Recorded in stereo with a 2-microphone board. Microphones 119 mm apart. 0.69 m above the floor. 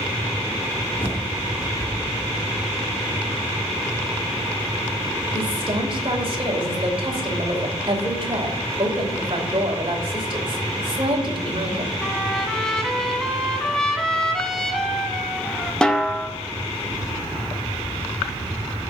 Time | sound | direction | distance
1.0 | a bird | 50° left (ahead or behind) | 3 m
5.3 | a woman speaking | 45° right (ahead or behind) | 2.5 m
12.0 | a trumpet | 5° left (ahead or behind) | 1.6 m
15.8 | a snare drum | 5° left (ahead or behind) | 0.8 m